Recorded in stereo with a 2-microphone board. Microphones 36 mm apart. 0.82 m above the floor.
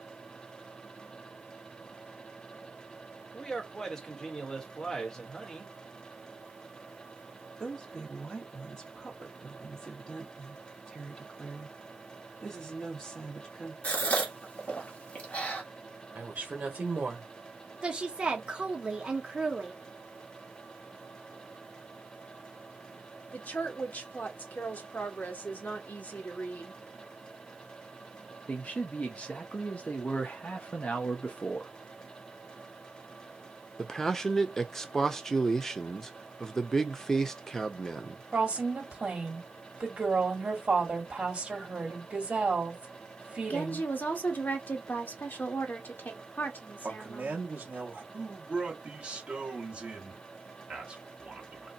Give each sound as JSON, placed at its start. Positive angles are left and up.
{"t": 3.3, "sound": "a man speaking", "side_deg": 15, "distance_m": 1.2}
{"t": 7.6, "sound": "a woman speaking", "side_deg": 10, "distance_m": 1.3}
{"t": 13.8, "sound": "a gasp", "side_deg": 45, "distance_m": 1.1}
{"t": 16.1, "sound": "a woman speaking", "side_deg": -50, "distance_m": 1.2}
{"t": 17.8, "sound": "a woman speaking", "side_deg": -25, "distance_m": 0.9}
{"t": 23.3, "sound": "a woman speaking", "side_deg": 55, "distance_m": 1.0}
{"t": 28.5, "sound": "a man speaking", "side_deg": 40, "distance_m": 0.6}
{"t": 33.8, "sound": "a man speaking", "side_deg": 15, "distance_m": 0.5}
{"t": 38.3, "sound": "a woman speaking", "side_deg": -35, "distance_m": 1.6}
{"t": 43.5, "sound": "a woman speaking", "side_deg": 60, "distance_m": 0.8}
{"t": 46.8, "sound": "a man speaking", "side_deg": -55, "distance_m": 0.9}
{"t": 48.1, "sound": "a man speaking", "side_deg": -30, "distance_m": 1.6}